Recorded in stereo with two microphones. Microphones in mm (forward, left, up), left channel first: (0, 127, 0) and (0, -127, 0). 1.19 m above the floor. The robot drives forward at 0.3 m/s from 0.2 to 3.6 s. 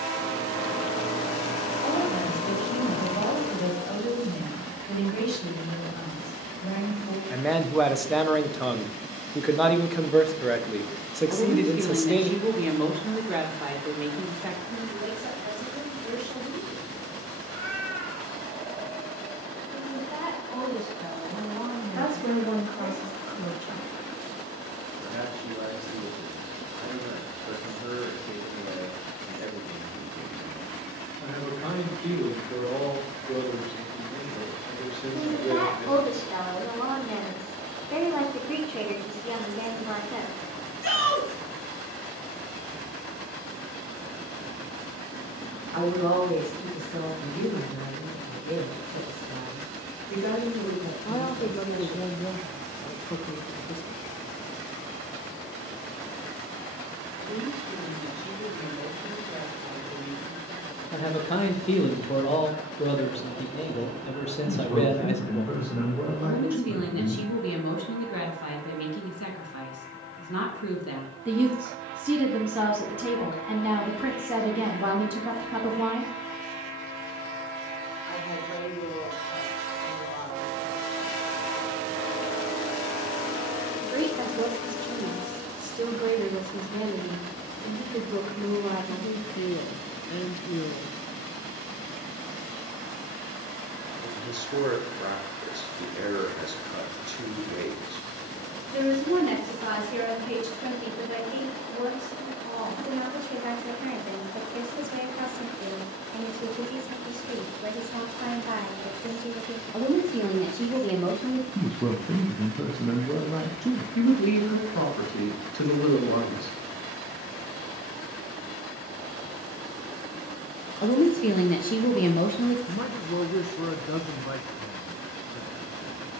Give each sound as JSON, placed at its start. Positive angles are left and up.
{"t": 1.8, "sound": "a woman speaking", "side_deg": 40, "distance_m": 3.5}
{"t": 7.3, "sound": "a man speaking", "side_deg": 0, "distance_m": 0.7}
{"t": 11.3, "sound": "a woman speaking", "side_deg": -5, "distance_m": 1.3}
{"t": 14.7, "sound": "a woman speaking", "side_deg": -30, "distance_m": 2.0}
{"t": 17.4, "sound": "a cat meowing", "side_deg": 5, "distance_m": 3.0}
{"t": 19.7, "sound": "a woman speaking", "side_deg": -15, "distance_m": 4.0}
{"t": 21.9, "sound": "a woman speaking", "side_deg": 40, "distance_m": 2.0}
{"t": 25.0, "sound": "a man speaking", "side_deg": -40, "distance_m": 0.9}
{"t": 31.2, "sound": "a man speaking", "side_deg": -5, "distance_m": 2.5}
{"t": 35.1, "sound": "a woman speaking", "side_deg": -5, "distance_m": 2.0}
{"t": 40.8, "sound": "a shout", "side_deg": 50, "distance_m": 2.0}
{"t": 45.7, "sound": "a woman speaking", "side_deg": 65, "distance_m": 2.0}
{"t": 51.0, "sound": "a woman speaking", "side_deg": 20, "distance_m": 0.7}
{"t": 57.2, "sound": "a woman speaking", "side_deg": -20, "distance_m": 1.9}
{"t": 60.9, "sound": "a man speaking", "side_deg": 25, "distance_m": 1.0}
{"t": 64.4, "sound": "a man speaking", "side_deg": -5, "distance_m": 3.0}
{"t": 66.2, "sound": "a woman speaking", "side_deg": 60, "distance_m": 1.6}
{"t": 71.2, "sound": "a woman speaking", "side_deg": -5, "distance_m": 2.0}
{"t": 78.1, "sound": "a woman speaking", "side_deg": 55, "distance_m": 1.6}
{"t": 83.7, "sound": "a woman speaking", "side_deg": -15, "distance_m": 1.1}
{"t": 88.8, "sound": "a woman speaking", "side_deg": 50, "distance_m": 0.6}
{"t": 94.0, "sound": "a man speaking", "side_deg": -40, "distance_m": 1.0}
{"t": 98.7, "sound": "a woman speaking", "side_deg": -25, "distance_m": 3.0}
{"t": 102.8, "sound": "a woman speaking", "side_deg": -30, "distance_m": 1.1}
{"t": 109.7, "sound": "a woman speaking", "side_deg": -10, "distance_m": 0.8}
{"t": 111.5, "sound": "a man speaking", "side_deg": 0, "distance_m": 0.6}
{"t": 114.0, "sound": "a woman speaking", "side_deg": 65, "distance_m": 1.4}
{"t": 120.8, "sound": "a woman speaking", "side_deg": 30, "distance_m": 0.6}
{"t": 122.7, "sound": "a man speaking", "side_deg": 55, "distance_m": 0.5}